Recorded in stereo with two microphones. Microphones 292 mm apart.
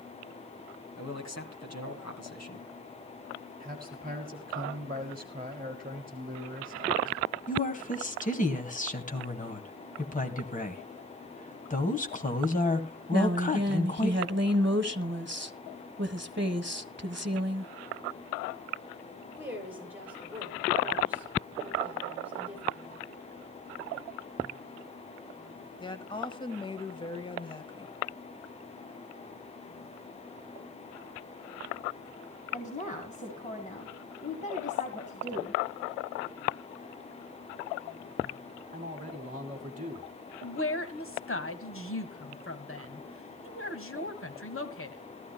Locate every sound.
1.0 s a man speaking: 65° left (ahead or behind), 2.5 m
3.6 s a man speaking: 30° right (ahead or behind), 1.6 m
7.5 s a woman speaking: 30° left (ahead or behind), 2 m
13.1 s a woman speaking: 40° right (ahead or behind), 1.6 m
19.3 s a woman speaking: 5° right (ahead or behind), 8.5 m
25.8 s a woman speaking: 15° left (ahead or behind), 1.5 m
32.5 s a woman speaking: 25° left (ahead or behind), 2.5 m
38.7 s a man speaking: 25° right (ahead or behind), 1.8 m
40.4 s a woman speaking: 50° left (ahead or behind), 1.6 m